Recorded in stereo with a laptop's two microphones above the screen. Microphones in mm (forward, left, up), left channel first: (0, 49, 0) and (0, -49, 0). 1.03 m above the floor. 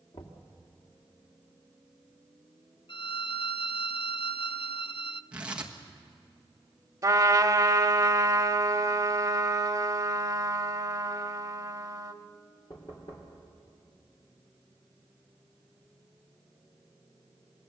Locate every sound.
0.1 s knocking: 75° left (ahead or behind), 2.5 m
2.9 s a violin: 60° left (ahead or behind), 0.5 m
5.3 s tearing paper: 10° right (ahead or behind), 1.3 m
7.0 s a trumpet: 35° right (ahead or behind), 0.9 m
12.7 s knocking: 50° left (ahead or behind), 3 m